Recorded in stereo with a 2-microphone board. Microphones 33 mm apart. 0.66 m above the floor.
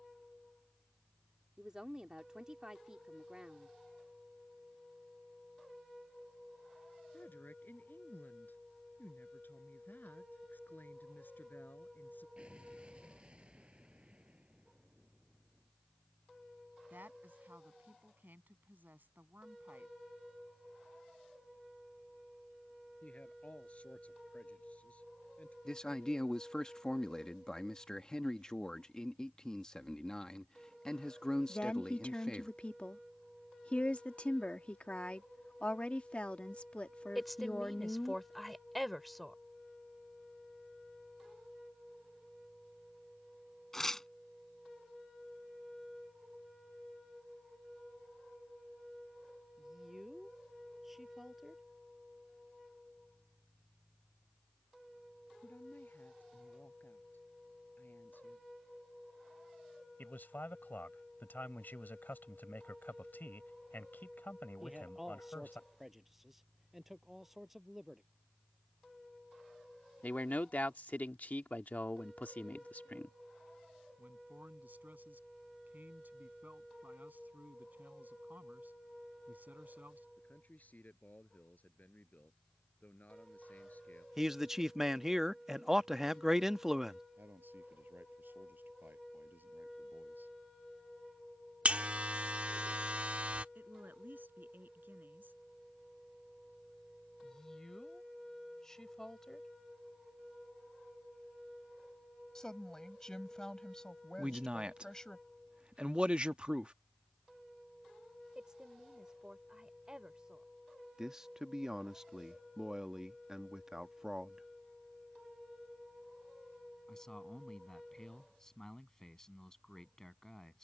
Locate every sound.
1.6 s a woman speaking: 25° right (ahead or behind)
7.1 s a woman speaking: 80° left
12.4 s an explosion: 35° right (ahead or behind)
16.9 s a woman speaking: 80° right
23.0 s a man speaking: 45° left (ahead or behind)
25.6 s a man speaking: 25° left (ahead or behind)
31.5 s a woman speaking: 40° left (ahead or behind)
37.1 s a woman speaking: centre (ahead or behind)
43.7 s tearing paper: 15° left (ahead or behind)
49.6 s a woman speaking: 5° right (ahead or behind)
55.4 s a woman speaking: 85° left
60.0 s a man speaking: 80° left
64.6 s a man speaking: 5° right (ahead or behind)
70.0 s a man speaking: 60° left (ahead or behind)
74.0 s a man speaking: 65° right (ahead or behind)
80.2 s a man speaking: 60° left (ahead or behind)
84.2 s a man speaking: 15° right (ahead or behind)
87.2 s a man speaking: 85° right
91.7 s a buzzer: 45° right (ahead or behind)
93.5 s a woman speaking: 85° right
97.2 s a woman speaking: 15° left (ahead or behind)
102.3 s a woman speaking: 20° left (ahead or behind)
104.2 s a man speaking: 30° right (ahead or behind)
108.3 s a woman speaking: 25° right (ahead or behind)
111.0 s a man speaking: 15° right (ahead or behind)
116.9 s a man speaking: 20° left (ahead or behind)